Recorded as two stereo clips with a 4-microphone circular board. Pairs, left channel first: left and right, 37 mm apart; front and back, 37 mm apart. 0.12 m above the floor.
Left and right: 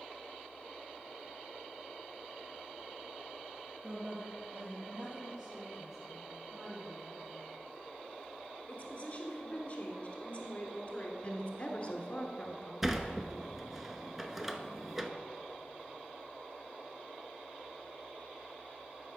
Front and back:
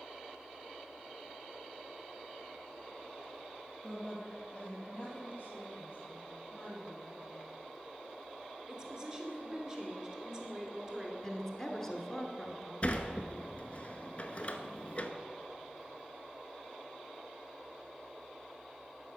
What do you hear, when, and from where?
3.8 s a woman speaking: 55° right, 1.6 m; by 7.2 s 50° right, 5.5 m
8.7 s a woman speaking: 130° left, 1.9 m
11.2 s a woman speaking: 75° left, 1.2 m
12.8 s a sliding door: 15° right, 0.7 m